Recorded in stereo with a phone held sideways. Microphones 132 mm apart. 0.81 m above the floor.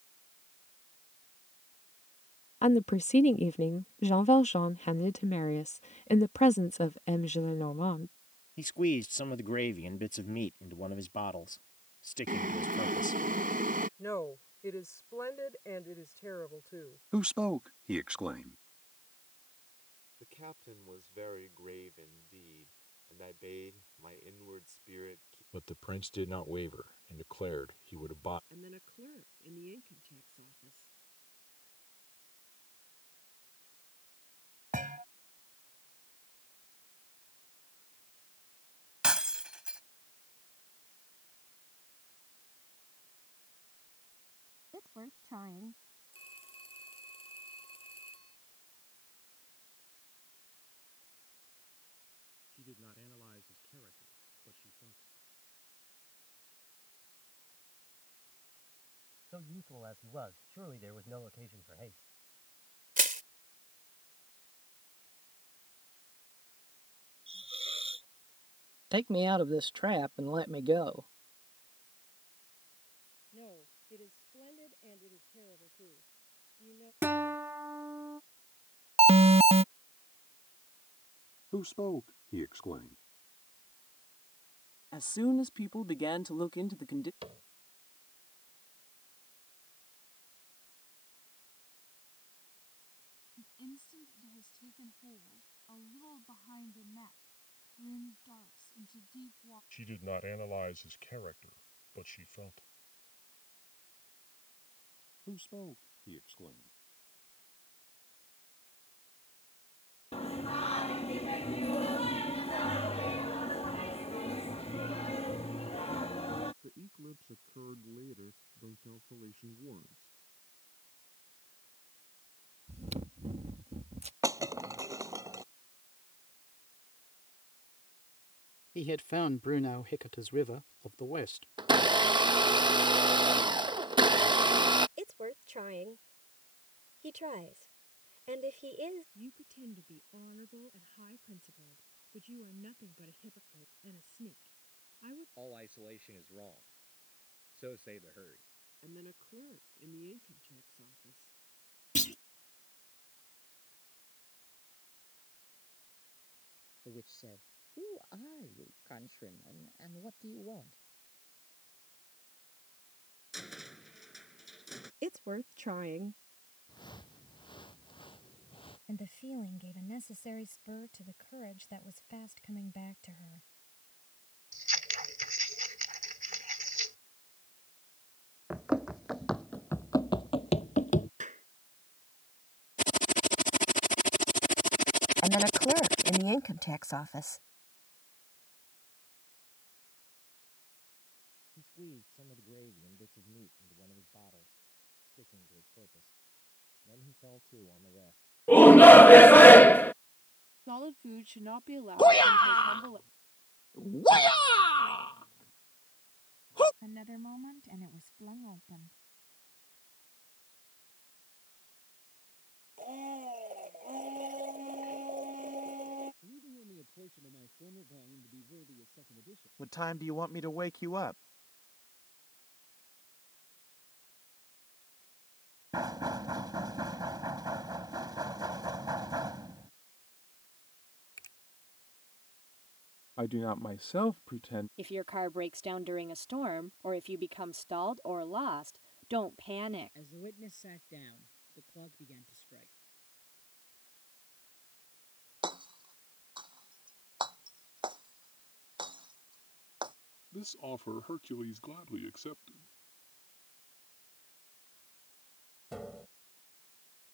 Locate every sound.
2.6 s a woman speaking: 55° left (ahead or behind)
8.6 s a man speaking: 70° left (ahead or behind)
12.3 s boiling: 90° right
14.0 s a woman speaking: 20° left (ahead or behind)
17.1 s a man speaking: 5° right (ahead or behind)
20.2 s a man speaking: 60° right (ahead or behind)
25.5 s a man speaking: 40° left (ahead or behind)
28.5 s a woman speaking: 85° right
34.7 s a thud: 80° right
39.0 s breaking glass: 5° right (ahead or behind)
44.7 s a woman speaking: 25° right (ahead or behind)
46.1 s a phone ringing: 40° left (ahead or behind)
52.5 s a man speaking: centre (ahead or behind)
59.3 s a man speaking: 15° right (ahead or behind)
63.0 s crushing: 75° right (ahead or behind)
67.3 s a hiss: 45° right (ahead or behind)
68.9 s a man speaking: 35° right (ahead or behind)
73.3 s a woman speaking: 50° left (ahead or behind)
77.0 s a guitar: 15° right (ahead or behind)
79.0 s an alarm: 45° right (ahead or behind)
81.5 s a man speaking: 40° left (ahead or behind)
84.9 s a woman speaking: 35° left (ahead or behind)
87.2 s a cupboard door: 45° right (ahead or behind)
93.4 s a woman speaking: 35° left (ahead or behind)
99.7 s a man speaking: 80° left
105.3 s a man speaking: 35° left (ahead or behind)
110.1 s singing: 45° left (ahead or behind)
116.6 s a man speaking: 60° right (ahead or behind)
122.7 s chewing: 50° right (ahead or behind)
124.2 s breaking glass: 20° right (ahead or behind)
128.8 s a man speaking: 70° left (ahead or behind)
131.6 s a blender: 35° right (ahead or behind)
135.0 s a woman speaking: 65° right (ahead or behind)
139.2 s a woman speaking: 70° right (ahead or behind)
145.4 s a man speaking: 10° right (ahead or behind)
148.8 s a woman speaking: 60° right (ahead or behind)
151.9 s a clunk: 60° left (ahead or behind)
156.8 s a man speaking: 25° left (ahead or behind)
163.3 s a cupboard door: centre (ahead or behind)
165.0 s a woman speaking: 65° right (ahead or behind)
166.7 s footsteps: 30° left (ahead or behind); by 168.8 s 40° left (ahead or behind)
168.9 s a woman speaking: 75° left (ahead or behind)
174.5 s scissors: 70° right (ahead or behind)
178.5 s running footsteps: 10° right (ahead or behind); by 181.1 s 70° left (ahead or behind)
181.2 s a clap: 60° right (ahead or behind)
182.8 s typing on a keyboard: 65° left (ahead or behind)
185.2 s a woman speaking: 20° left (ahead or behind)
191.6 s a man speaking: 30° left (ahead or behind)
198.5 s a shout: 15° left (ahead or behind)
200.7 s a woman speaking: 60° right (ahead or behind)
202.0 s a shout: 35° left (ahead or behind)
206.8 s a woman speaking: 80° right
212.8 s a blender: 75° right (ahead or behind)
216.2 s a man speaking: 55° right (ahead or behind)
219.6 s a man speaking: 25° left (ahead or behind)
225.7 s knocking: 30° right (ahead or behind)
231.2 s a finger snap: 30° left (ahead or behind)
233.2 s a man speaking: 40° left (ahead or behind)
234.8 s a woman speaking: 45° right (ahead or behind)
239.9 s a man speaking: 65° left (ahead or behind)
245.4 s hammering: 35° right (ahead or behind)
250.3 s a man speaking: 50° left (ahead or behind)
255.7 s tapping: centre (ahead or behind)